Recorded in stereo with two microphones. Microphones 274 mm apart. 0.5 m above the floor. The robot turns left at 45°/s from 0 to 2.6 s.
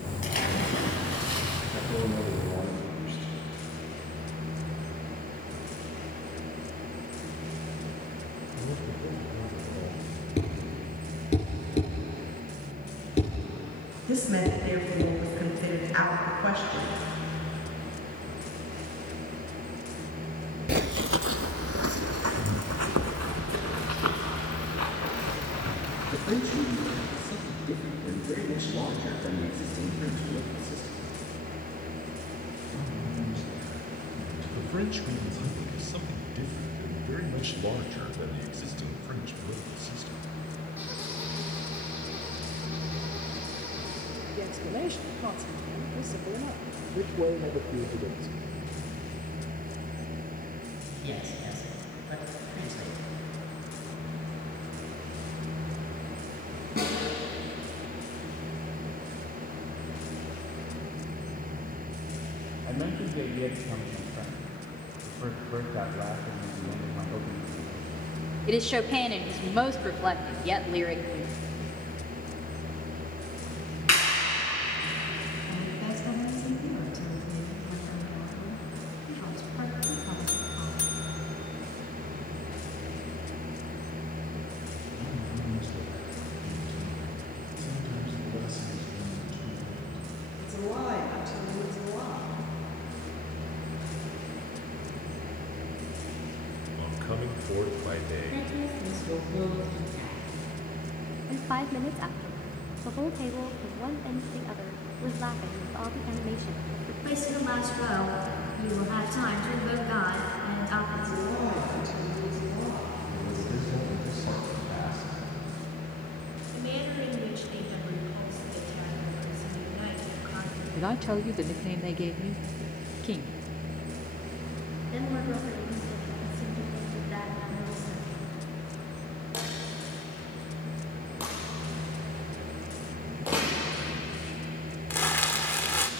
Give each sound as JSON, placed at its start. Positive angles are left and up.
{"t": 0.2, "sound": "a splash", "azimuth_deg": 150, "distance_m": 3.0}
{"t": 1.7, "sound": "a man speaking", "azimuth_deg": 15, "distance_m": 10.0}
{"t": 8.6, "sound": "a man speaking", "side_deg": 55, "distance_m": 2.5}
{"t": 10.4, "sound": "a thud", "side_deg": 25, "distance_m": 4.0}
{"t": 14.1, "sound": "a woman speaking", "side_deg": -55, "distance_m": 2.5}
{"t": 20.7, "sound": "running footsteps", "side_deg": -40, "distance_m": 0.7}
{"t": 26.1, "sound": "a man speaking", "side_deg": 10, "distance_m": 7.5}
{"t": 32.7, "sound": "a man speaking", "side_deg": 0, "distance_m": 8.5}
{"t": 34.5, "sound": "a man speaking", "side_deg": -60, "distance_m": 1.8}
{"t": 40.8, "sound": "a squeak", "side_deg": -5, "distance_m": 6.5}
{"t": 44.4, "sound": "a woman speaking", "side_deg": -30, "distance_m": 0.9}
{"t": 47.0, "sound": "a man speaking", "side_deg": -30, "distance_m": 1.0}
{"t": 51.0, "sound": "a man speaking", "side_deg": -45, "distance_m": 4.0}
{"t": 56.8, "sound": "a snare drum", "side_deg": -35, "distance_m": 5.0}
{"t": 62.7, "sound": "a man speaking", "side_deg": -15, "distance_m": 1.9}
{"t": 68.5, "sound": "a woman speaking", "side_deg": 0, "distance_m": 1.2}
{"t": 73.9, "sound": "a clap", "side_deg": 75, "distance_m": 6.5}
{"t": 75.5, "sound": "a woman speaking", "side_deg": 75, "distance_m": 4.5}
{"t": 79.8, "sound": "a buzzer", "side_deg": 65, "distance_m": 1.5}
{"t": 85.0, "sound": "a man speaking", "side_deg": -15, "distance_m": 6.5}
{"t": 90.4, "sound": "a woman speaking", "side_deg": 0, "distance_m": 8.5}
{"t": 96.8, "sound": "a man speaking", "side_deg": -50, "distance_m": 2.0}
{"t": 98.3, "sound": "a woman speaking", "side_deg": -25, "distance_m": 6.0}
{"t": 101.3, "sound": "a woman speaking", "side_deg": -10, "distance_m": 1.0}
{"t": 107.0, "sound": "a woman speaking", "side_deg": 65, "distance_m": 4.5}
{"t": 110.9, "sound": "a woman speaking", "side_deg": 55, "distance_m": 8.0}
{"t": 113.1, "sound": "a man speaking", "side_deg": 40, "distance_m": 3.5}
{"t": 116.5, "sound": "a woman speaking", "side_deg": -65, "distance_m": 3.0}
{"t": 120.8, "sound": "a woman speaking", "side_deg": -5, "distance_m": 0.7}
{"t": 124.9, "sound": "a woman speaking", "side_deg": 0, "distance_m": 6.0}
{"t": 129.3, "sound": "a drawer", "side_deg": -5, "distance_m": 9.0}
{"t": 134.9, "sound": "crumpling", "side_deg": 10, "distance_m": 1.3}